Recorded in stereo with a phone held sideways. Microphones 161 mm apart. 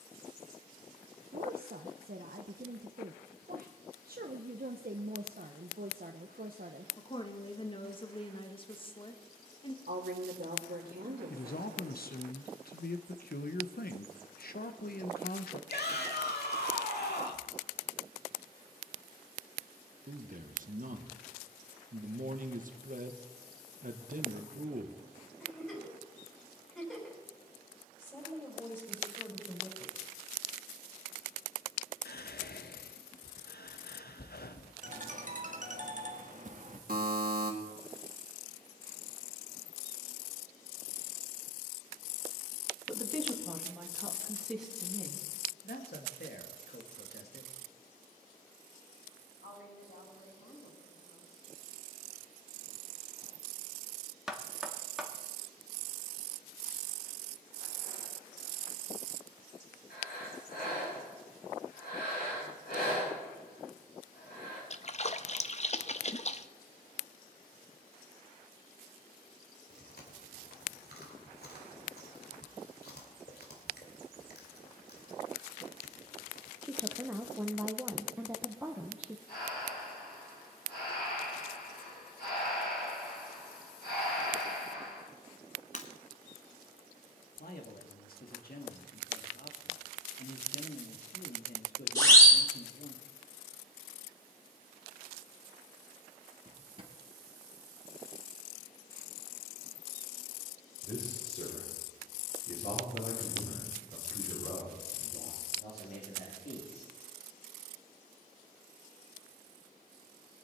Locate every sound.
1.3 s a woman speaking: 65° right (ahead or behind), 0.8 m
7.0 s a woman speaking: 35° left (ahead or behind), 1.4 m
9.9 s a woman speaking: 85° right, 1.9 m
11.3 s a man speaking: 70° left (ahead or behind), 0.7 m
15.7 s a shout: 90° left, 2 m
20.1 s a man speaking: 55° right (ahead or behind), 1.2 m
25.4 s a giggle: 5° left (ahead or behind), 5 m
28.0 s a woman speaking: 10° left (ahead or behind), 5.5 m
32.0 s whispering: 75° left (ahead or behind), 0.8 m
34.8 s a ringtone: 50° right (ahead or behind), 1.3 m
36.9 s a buzzer: 70° right (ahead or behind), 2.5 m
42.9 s a woman speaking: 5° right (ahead or behind), 2 m
45.6 s a man speaking: 75° left (ahead or behind), 1.8 m
49.4 s a woman speaking: 80° left, 7 m
54.3 s knocking: 5° right (ahead or behind), 1.3 m
59.9 s breathing: 80° left, 7 m
64.7 s a splash: 45° left (ahead or behind), 0.5 m
69.7 s chewing: 80° left, 2 m
76.6 s a woman speaking: 10° right (ahead or behind), 0.9 m
79.3 s breathing: 85° left, 8 m
85.7 s breaking glass: 50° left (ahead or behind), 1.6 m
87.4 s a man speaking: 65° left (ahead or behind), 1.7 m
92.0 s a siren: 20° left (ahead or behind), 3.5 m
96.5 s a drawer: 35° right (ahead or behind), 2 m
100.8 s a man speaking: 60° left (ahead or behind), 4 m
105.5 s a man speaking: 70° left (ahead or behind), 3 m